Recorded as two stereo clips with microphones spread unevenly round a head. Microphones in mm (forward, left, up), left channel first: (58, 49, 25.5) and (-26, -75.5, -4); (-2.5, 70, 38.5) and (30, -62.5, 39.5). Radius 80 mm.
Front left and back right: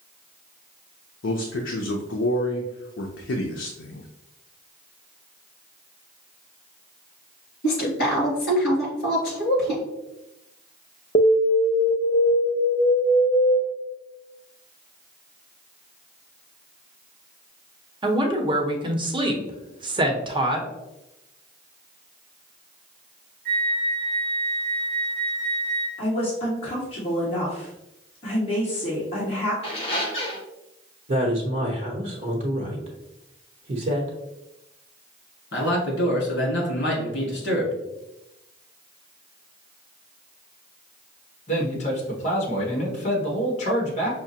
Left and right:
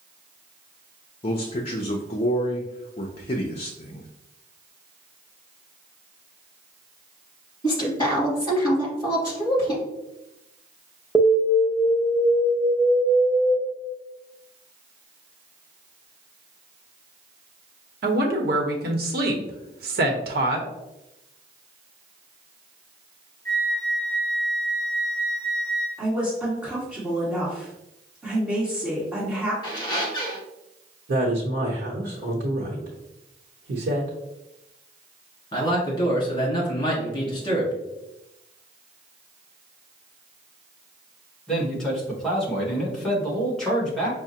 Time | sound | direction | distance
1.2 | a man speaking | 55° left | 0.5 m
7.6 | a woman speaking | 40° left | 2 m
11.2 | an alarm | 10° left | 0.7 m
18.0 | a woman speaking | 60° right | 0.9 m
23.4 | a flute | 75° left | 0.9 m
26.0 | a woman speaking | 5° left | 1.6 m
29.6 | a squeak | 50° left | 0.9 m
31.1 | a woman speaking | 80° right | 0.9 m
35.5 | a man speaking | 45° left | 1.5 m
41.5 | a man speaking | 15° left | 1.6 m